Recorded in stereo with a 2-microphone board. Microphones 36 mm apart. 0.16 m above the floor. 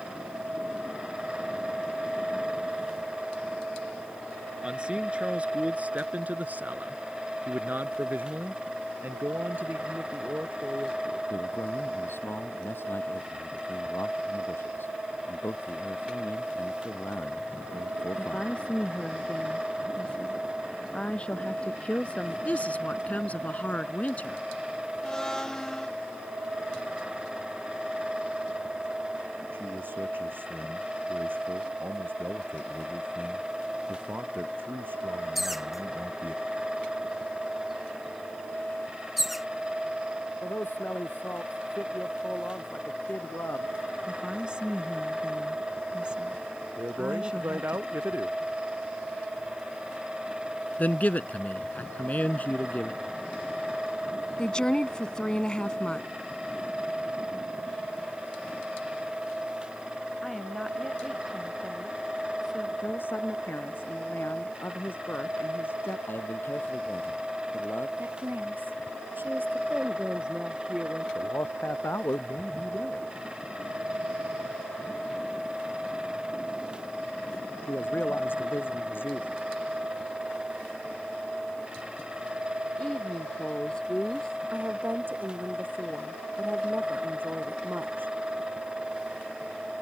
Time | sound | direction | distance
4.6 | a man speaking | 30° right (ahead or behind) | ?
11.3 | a man speaking | 75° left (ahead or behind) | ?
18.2 | a woman speaking | 30° left (ahead or behind) | ?
22.4 | a woman speaking | 40° left (ahead or behind) | ?
25.0 | a blender | 15° left (ahead or behind) | ?
29.5 | a man speaking | 60° right (ahead or behind) | ?
35.4 | a bird | 5° right (ahead or behind) | ?
40.4 | a man speaking | 55° left (ahead or behind) | ?
44.1 | a woman speaking | 25° right (ahead or behind) | ?
46.8 | a man speaking | 80° right | ?
50.8 | a man speaking | 45° left (ahead or behind) | ?
54.4 | a woman speaking | 20° left (ahead or behind) | ?
60.2 | a woman speaking | centre (ahead or behind) | ?
62.8 | a woman speaking | 65° left (ahead or behind) | ?
66.1 | a man speaking | 60° left (ahead or behind) | ?
68.0 | a woman speaking | 60° right (ahead or behind) | ?
69.7 | a woman speaking | 25° right (ahead or behind) | ?
71.2 | a man speaking | 80° left | ?
77.7 | a man speaking | 65° left (ahead or behind) | ?
82.8 | a woman speaking | 20° left (ahead or behind) | ?
84.5 | a woman speaking | 55° right (ahead or behind) | ?